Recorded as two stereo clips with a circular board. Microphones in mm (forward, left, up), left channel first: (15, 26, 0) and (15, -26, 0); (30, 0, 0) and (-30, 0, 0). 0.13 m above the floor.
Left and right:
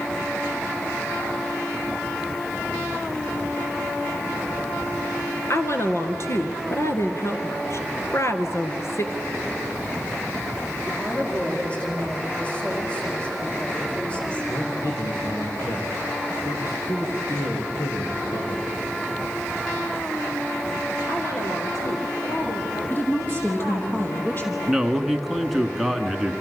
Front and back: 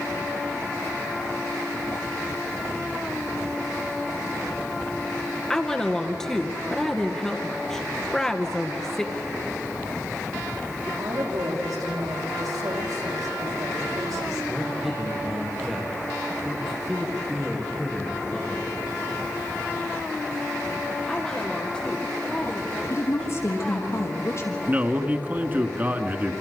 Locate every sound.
5.5 s a woman speaking: 80° left, 1.9 m
10.9 s a woman speaking: 160° left, 7 m
14.5 s a man speaking: 90° left, 4.5 m
21.1 s a woman speaking: 80° left, 5 m
22.9 s a woman speaking: 40° left, 4.5 m
24.7 s a man speaking: 175° right, 1.3 m